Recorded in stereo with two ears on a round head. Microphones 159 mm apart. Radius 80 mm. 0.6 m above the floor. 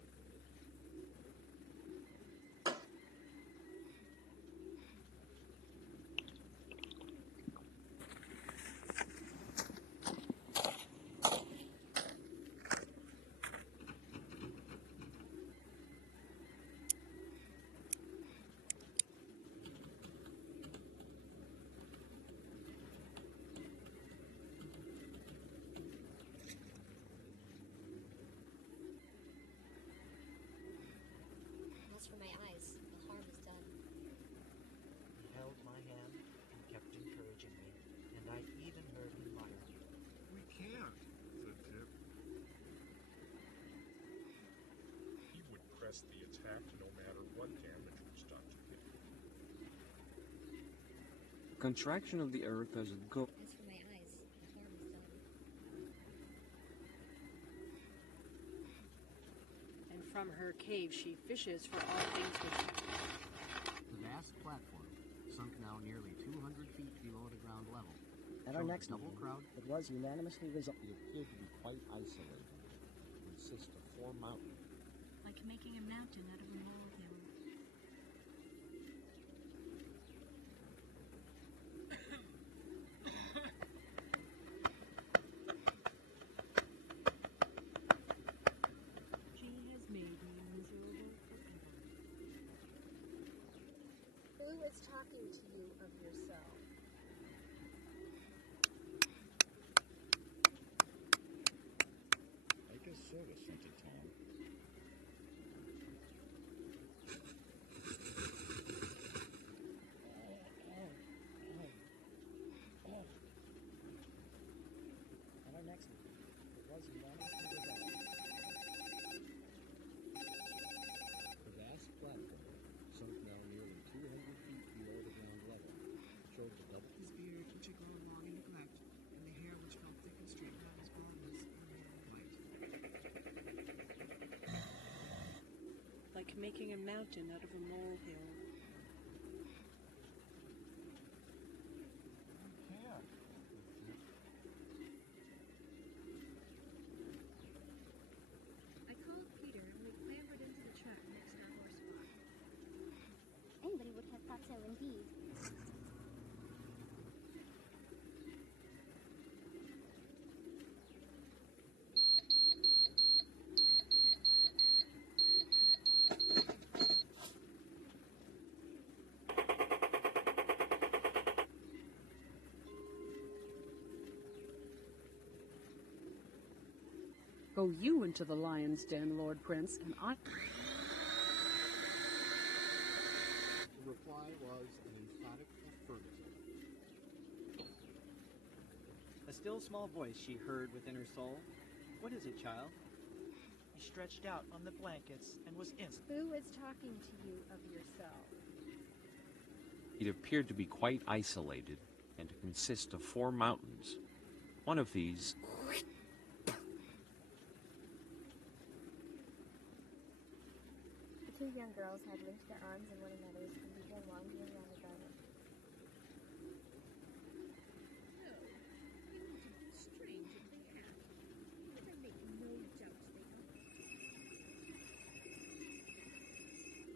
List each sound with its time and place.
2.6 s a gunshot: 25° right (ahead or behind)
6.2 s a gasp: 40° left (ahead or behind)
8.0 s footsteps: 70° left (ahead or behind); by 13.7 s 75° right (ahead or behind)
13.8 s a rattle: 40° left (ahead or behind)
16.9 s scissors: 45° right (ahead or behind)
19.5 s typing on a keyboard: 65° right (ahead or behind)
26.3 s a splash: 40° right (ahead or behind)
31.9 s a woman speaking: 40° right (ahead or behind)
35.2 s a man speaking: 35° left (ahead or behind)
40.3 s a man speaking: 55° left (ahead or behind)
45.3 s a man speaking: 70° right (ahead or behind)
51.6 s a man speaking: 20° left (ahead or behind)
53.4 s a woman speaking: 40° right (ahead or behind)
59.9 s a woman speaking: 50° left (ahead or behind)
61.7 s crumpling: 10° right (ahead or behind)
63.9 s a man speaking: 10° right (ahead or behind)
68.5 s a man speaking: 25° left (ahead or behind)
70.8 s a man speaking: 25° right (ahead or behind)
75.2 s a woman speaking: 80° right
81.9 s a cough: 65° right (ahead or behind)
83.6 s tapping: 75° right (ahead or behind)
89.4 s a woman speaking: 85° right
94.4 s a woman speaking: 25° right (ahead or behind)
98.6 s a clap: 60° right (ahead or behind)
102.7 s a man speaking: 50° right (ahead or behind)
107.1 s cutlery clinking: 60° right (ahead or behind)
110.0 s a cough: 35° right (ahead or behind)
115.5 s a man speaking: 30° left (ahead or behind)
117.2 s a ringtone: 15° left (ahead or behind)
121.5 s a man speaking: 60° right (ahead or behind)
127.0 s a woman speaking: 65° right (ahead or behind)
132.5 s a gunshot: 65° right (ahead or behind)
134.5 s snoring: 70° right (ahead or behind)
136.1 s a woman speaking: 45° right (ahead or behind)
142.4 s a man speaking: 30° left (ahead or behind)
148.9 s a woman speaking: 85° right
153.6 s a woman speaking: 15° left (ahead or behind)
155.3 s a splash: 5° left (ahead or behind)
162.0 s an alarm clock: 60° right (ahead or behind)
167.1 s a whoosh: 30° right (ahead or behind)
169.3 s a gunshot: 60° right (ahead or behind)
172.7 s a clink: 35° right (ahead or behind)
177.6 s a woman speaking: 15° right (ahead or behind)
180.2 s a blender: 80° right
183.8 s a man speaking: 35° right (ahead or behind)
187.6 s a piano: 35° right (ahead or behind)
189.3 s a man speaking: 5° left (ahead or behind)
193.7 s a man speaking: 10° left (ahead or behind)
196.1 s a woman speaking: 10° left (ahead or behind)
200.0 s a man speaking: centre (ahead or behind)
205.4 s throat clearing: 50° left (ahead or behind)
211.3 s a woman speaking: 20° right (ahead or behind)
218.1 s a woman speaking: 55° right (ahead or behind)
223.6 s a bell: 10° left (ahead or behind)